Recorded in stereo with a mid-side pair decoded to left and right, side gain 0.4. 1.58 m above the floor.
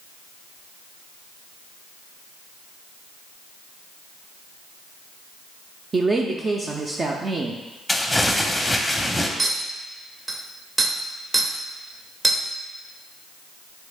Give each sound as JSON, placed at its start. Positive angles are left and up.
{"t": 5.9, "sound": "a woman speaking", "azimuth_deg": -40, "distance_m": 0.5}
{"t": 7.9, "sound": "crumpling", "azimuth_deg": 5, "distance_m": 0.7}
{"t": 9.4, "sound": "a clink", "azimuth_deg": -40, "distance_m": 1.6}